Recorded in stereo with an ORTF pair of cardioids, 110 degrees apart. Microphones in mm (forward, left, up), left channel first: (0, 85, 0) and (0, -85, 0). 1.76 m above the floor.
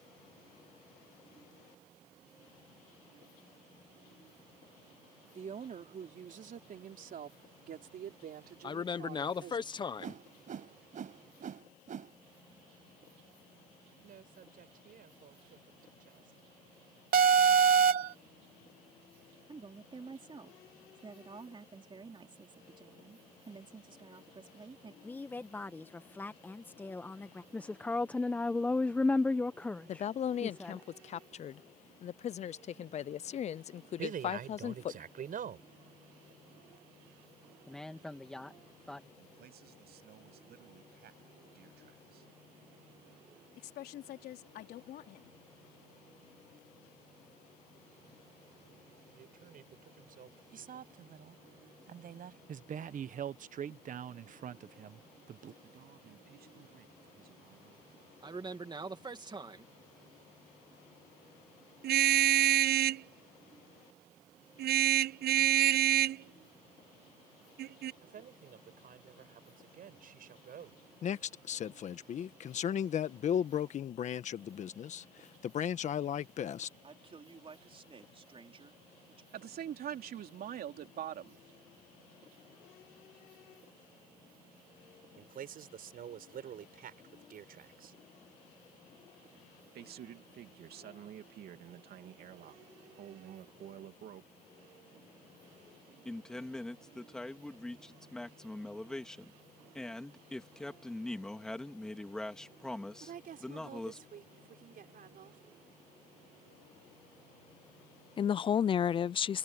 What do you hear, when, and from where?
5.3 s a woman speaking: 45° right; by 9.6 s 70° right
8.6 s a man speaking: 30° left
10.0 s a whoosh: 50° right
14.0 s a woman speaking: 55° right
17.1 s an alarm: 55° right
19.5 s a woman speaking: 30° right
25.0 s a woman speaking: 10° left
27.5 s a woman speaking: 10° left
29.9 s a woman speaking: 40° left
34.0 s a man speaking: 55° right
37.7 s a man speaking: 5° left
39.2 s a man speaking: 70° right
43.6 s a woman speaking: 70° left
49.1 s a man speaking: 55° right
50.5 s a woman speaking: 55° right
52.5 s a man speaking: 50° right
55.6 s a man speaking: 65° right
58.2 s a man speaking: 25° right
61.8 s a car horn: 70° right
68.0 s a woman speaking: 55° right
71.0 s a man speaking: 45° left
76.8 s a man speaking: 30° right
79.3 s a woman speaking: 60° right
85.2 s a man speaking: 60° right
89.8 s a man speaking: 65° right
96.0 s a man speaking: 5° left
103.0 s a woman speaking: 55° right
108.2 s a woman speaking: 30° left